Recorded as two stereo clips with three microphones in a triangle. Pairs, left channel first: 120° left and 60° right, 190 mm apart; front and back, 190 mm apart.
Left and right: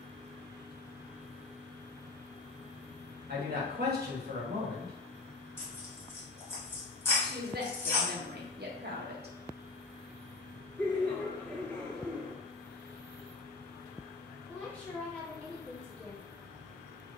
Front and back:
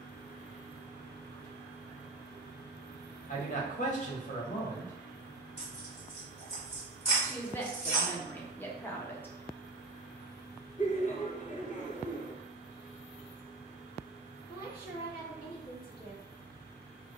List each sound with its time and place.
3.3 s a man speaking: 40° right, 1.1 m
5.6 s tearing paper: 45° left, 1.3 m
7.2 s a woman speaking: 80° right, 0.8 m
10.8 s laughter: 35° left, 0.8 m
14.5 s a woman speaking: 35° left, 1.6 m